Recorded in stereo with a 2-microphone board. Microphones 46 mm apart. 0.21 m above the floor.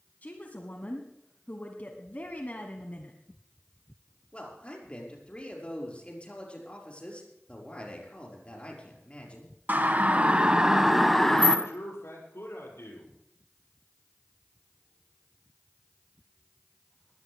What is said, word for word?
She was a woman who would get very mad in a minute. Well, I've been to three of those intelligent offices, though why they called it that I can't imagine. What your fat could I do?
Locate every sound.
0.2 s a woman speaking: 35° left (ahead or behind), 1.8 m
4.3 s a man speaking: 25° left (ahead or behind), 5.5 m
9.7 s a siren: 45° right (ahead or behind), 2 m; by 11.6 s 10° left (ahead or behind), 1.9 m
11.7 s a man speaking: 70° left (ahead or behind), 6.5 m